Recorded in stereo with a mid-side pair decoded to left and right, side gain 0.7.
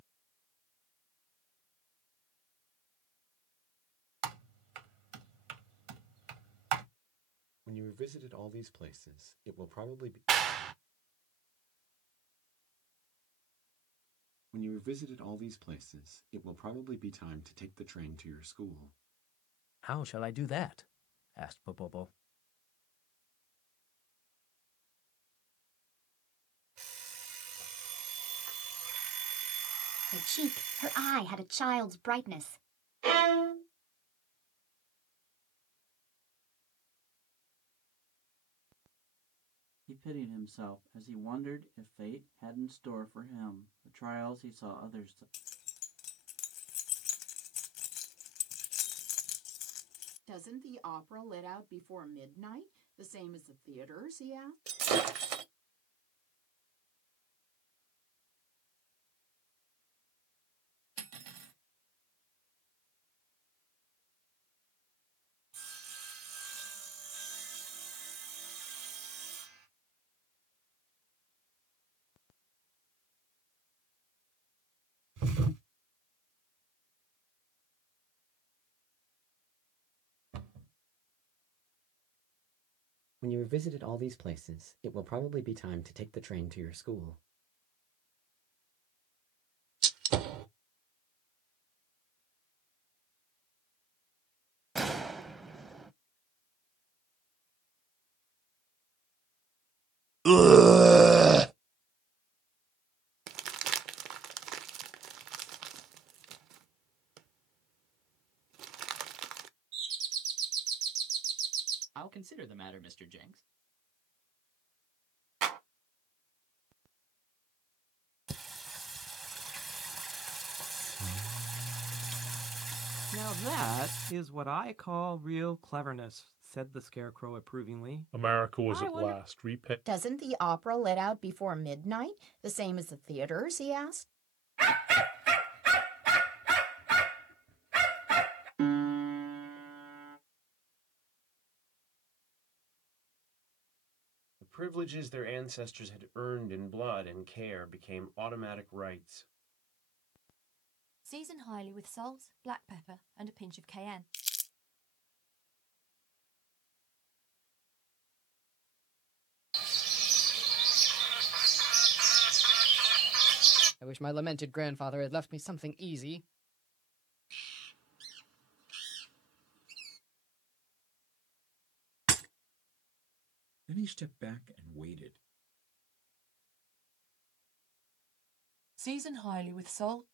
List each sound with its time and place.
4.2 s typing on a keyboard: 70° right, 1.8 m
7.7 s a man speaking: 70° right, 1.1 m
10.3 s a clap: 50° right, 0.6 m
14.5 s a man speaking: 60° right, 2.0 m
19.8 s a man speaking: 55° left, 0.5 m
26.8 s an alarm clock: 60° right, 2.5 m
30.1 s a woman speaking: 65° right, 1.4 m
33.0 s a violin: 65° right, 1.4 m
39.9 s a man speaking: 65° right, 1.9 m
45.3 s keys jangling: 50° left, 0.6 m
50.3 s a woman speaking: 65° right, 2 m
54.7 s breaking glass: 70° right, 1.6 m
61.0 s cutlery clinking: 70° right, 2 m
65.5 s sawing: 60° right, 2.5 m
75.2 s a thud: 65° right, 2.5 m
80.3 s a cupboard door: 70° right, 1.3 m
83.2 s a man speaking: 60° right, 0.8 m
89.8 s a gunshot: 65° right, 0.8 m
94.8 s a gunshot: 20° right, 0.6 m
100.2 s a scream: 25° right, 0.5 m
103.3 s crumpling: 55° right, 0.6 m
109.7 s a doorbell: 60° right, 2.5 m
112.0 s a man speaking: 55° right, 1.4 m
115.4 s a clap: 60° right, 1.9 m
118.3 s singing: 25° right, 0.7 m
123.1 s a man speaking: 35° right, 0.9 m
128.1 s a man speaking: 40° right, 0.7 m
129.9 s a woman speaking: 40° right, 0.8 m
134.6 s a dog barking: 60° right, 2.5 m
138.6 s a piano: 60° right, 2 m
144.4 s a man speaking: 70° right, 1.5 m
151.1 s a woman speaking: 35° right, 0.8 m
154.1 s crumpling: 5° left, 0.5 m
159.5 s a bird: 65° right, 1.2 m
163.8 s a man speaking: 10° right, 0.6 m
167.3 s a bird: 55° right, 1.7 m
172.1 s breaking glass: 65° right, 2.5 m
173.7 s a man speaking: 55° right, 1.8 m
178.8 s a woman speaking: 55° right, 1.2 m